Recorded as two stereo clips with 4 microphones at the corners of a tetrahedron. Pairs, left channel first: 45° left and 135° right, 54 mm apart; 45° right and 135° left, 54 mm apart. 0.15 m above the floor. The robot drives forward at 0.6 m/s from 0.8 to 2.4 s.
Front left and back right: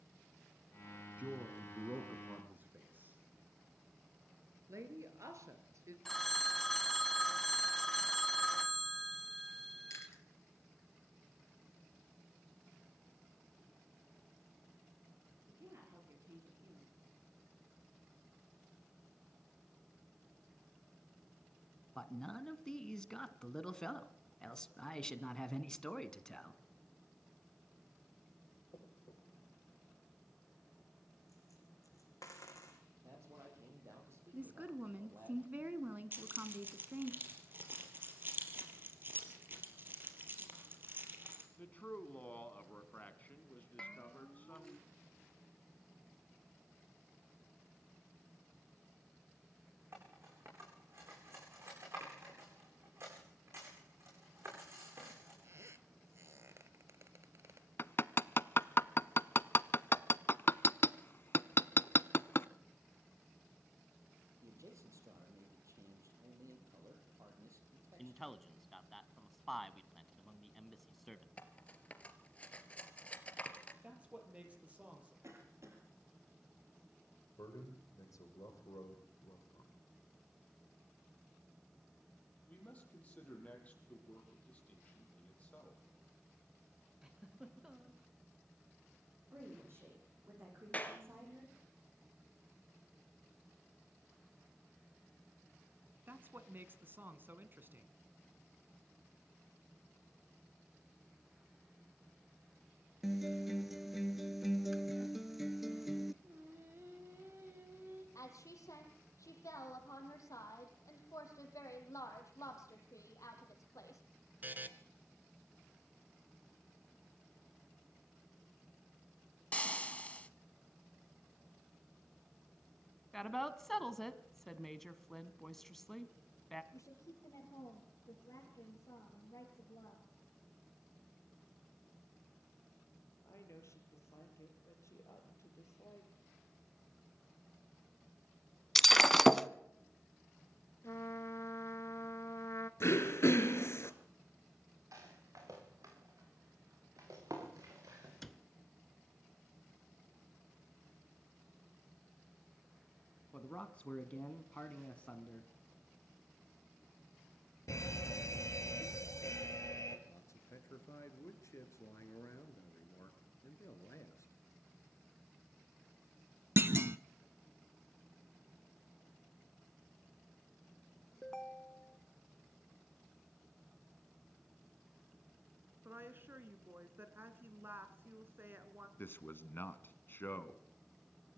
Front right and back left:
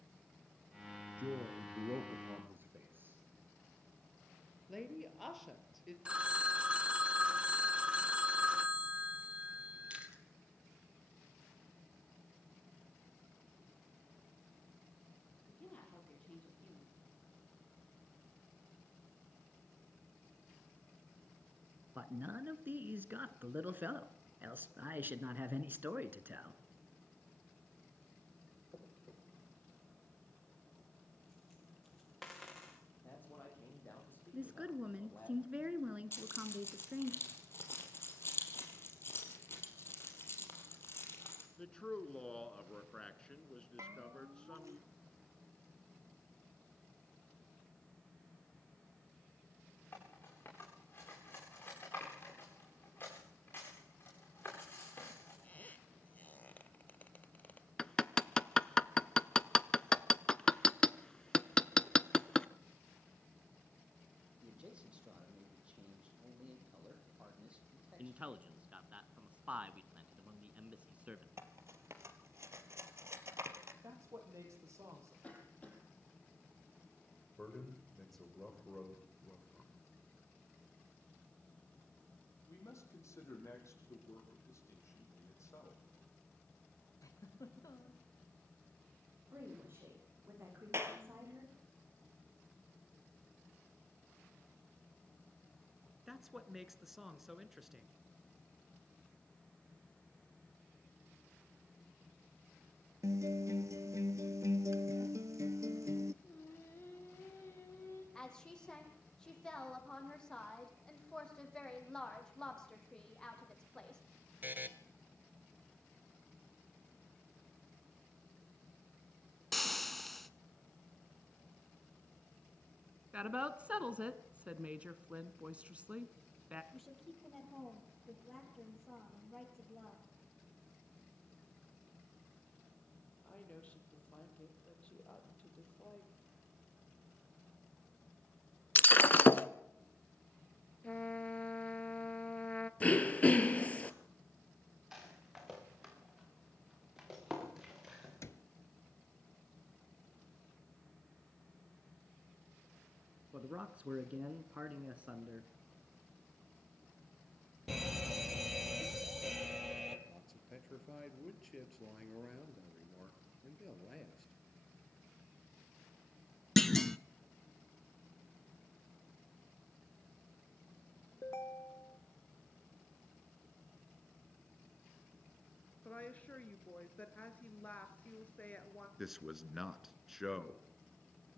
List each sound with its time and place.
1.2 s a man speaking: 175° left, 1.6 m
4.7 s a woman speaking: 140° right, 3 m
6.0 s a phone ringing: 120° left, 0.8 m
9.9 s chewing: 65° left, 4 m
15.5 s a woman speaking: 110° right, 4 m
21.9 s a man speaking: 115° left, 1.4 m
28.7 s a dropped coin: 35° left, 5.5 m
33.0 s a man speaking: 100° right, 6.5 m
34.3 s a woman speaking: 175° right, 1.4 m
36.1 s keys jangling: 85° right, 3.5 m
41.6 s a man speaking: 15° left, 1.7 m
43.8 s a bell: 120° left, 1.2 m
49.9 s cutlery clinking: 95° right, 9.5 m
55.4 s a squeak: 105° right, 1.1 m
57.8 s hammering: 20° left, 0.5 m
64.4 s a man speaking: 160° right, 4.5 m
68.0 s a man speaking: 130° left, 1.1 m
71.4 s cutlery clinking: 110° left, 2 m
73.8 s a man speaking: 160° left, 5.5 m
75.2 s a cough: 110° right, 5 m
77.4 s a man speaking: 40° left, 6 m
82.5 s a man speaking: 20° right, 6.5 m
87.0 s a giggle: 55° right, 3.5 m
89.3 s a woman speaking: straight behind, 8.5 m
90.7 s a clap: 105° left, 2.5 m
96.1 s a man speaking: 145° right, 1.5 m
103.0 s a guitar: 140° left, 0.7 m
106.2 s singing: 90° right, 5.5 m
108.2 s a woman speaking: 30° left, 5 m
114.4 s a buzzer: straight behind, 1.4 m
119.5 s frying: 40° left, 0.9 m
123.1 s a woman speaking: 120° left, 1.1 m
126.7 s a woman speaking: 40° left, 4.5 m
133.2 s a woman speaking: 15° left, 4.5 m
138.8 s breaking glass: 40° right, 0.6 m
140.8 s a trumpet: 20° left, 0.6 m
142.8 s throat clearing: 15° left, 1.5 m
144.9 s a rattle: 145° right, 7 m
148.2 s a cupboard door: 40° right, 0.9 m
153.3 s a man speaking: 90° left, 1.2 m
157.7 s an alarm: 45° left, 2.5 m
160.1 s a man speaking: 40° left, 2.5 m
166.6 s a clunk: 125° right, 0.5 m
171.2 s a ringtone: 30° right, 0.7 m
175.8 s a woman speaking: 100° right, 2 m
179.0 s a man speaking: 50° left, 1.4 m